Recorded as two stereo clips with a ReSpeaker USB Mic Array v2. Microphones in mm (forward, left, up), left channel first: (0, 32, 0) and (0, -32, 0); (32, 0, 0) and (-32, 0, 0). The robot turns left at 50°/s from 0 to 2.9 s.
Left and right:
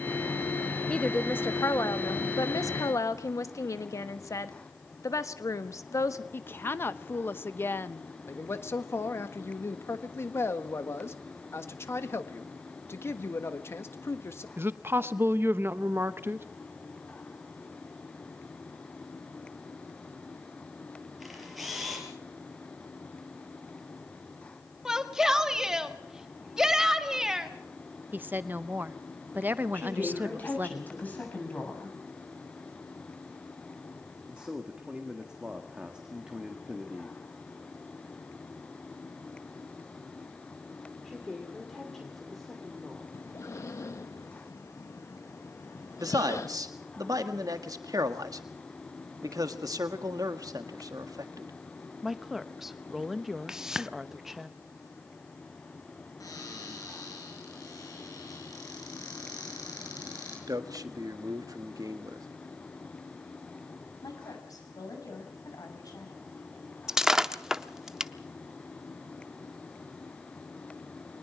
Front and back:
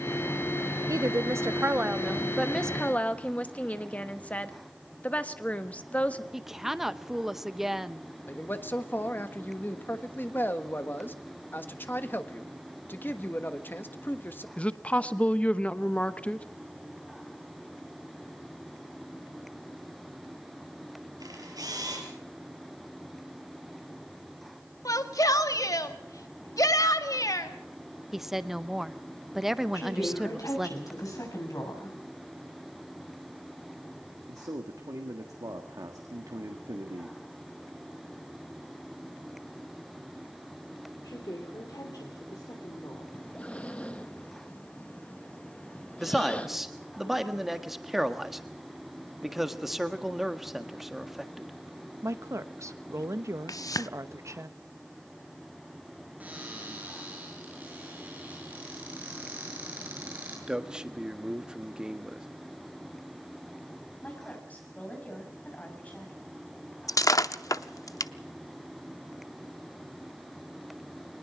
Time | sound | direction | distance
0.9 | a woman speaking | 165° left | 1.2 m
6.3 | a woman speaking | 95° left | 0.8 m
8.3 | a man speaking | 50° left | 1.4 m
14.6 | a woman speaking | 60° right | 0.9 m
21.2 | a camera shutter | straight behind | 5.5 m
24.9 | a shout | 10° right | 1.8 m
28.1 | a woman speaking | 100° right | 0.8 m
29.7 | a woman speaking | 25° left | 7 m
34.3 | a man speaking | 170° right | 1.6 m
41.0 | a woman speaking | straight ahead | 2.5 m
43.1 | breathing | 65° left | 1.2 m
46.0 | a man speaking | 95° right | 1.6 m
52.0 | a woman speaking | 175° right | 0.9 m
53.5 | a whoosh | 10° right | 0.5 m
56.2 | a cupboard door | 115° left | 7 m
60.5 | a man speaking | 105° right | 1.2 m
64.0 | a woman speaking | 65° left | 6 m
66.9 | breaking glass | 10° right | 0.6 m